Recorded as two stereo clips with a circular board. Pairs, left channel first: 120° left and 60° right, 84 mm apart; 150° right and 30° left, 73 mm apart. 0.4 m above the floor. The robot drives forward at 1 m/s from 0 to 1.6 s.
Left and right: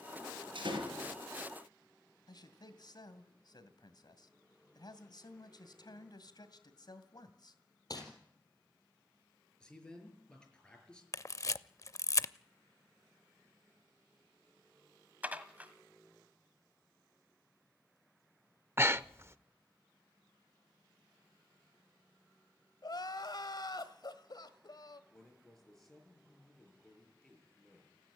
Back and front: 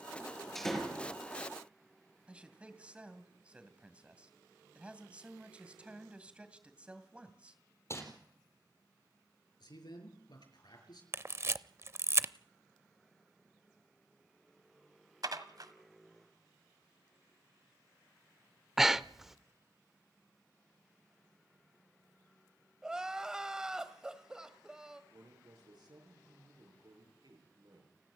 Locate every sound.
0.6 s a door slam: 65° right, 5.5 m; by 1.1 s 70° right, 5.5 m
2.3 s a man speaking: 100° left, 2 m
7.9 s crumpling: 160° left, 4.5 m
9.6 s a man speaking: 160° right, 6.5 m
11.1 s a camera shutter: 75° left, 0.5 m
15.2 s dishes clattering: 10° left, 1.5 m
18.8 s breathing: 55° right, 0.5 m
22.8 s crying: 110° left, 1.6 m
25.1 s a man speaking: 35° left, 8 m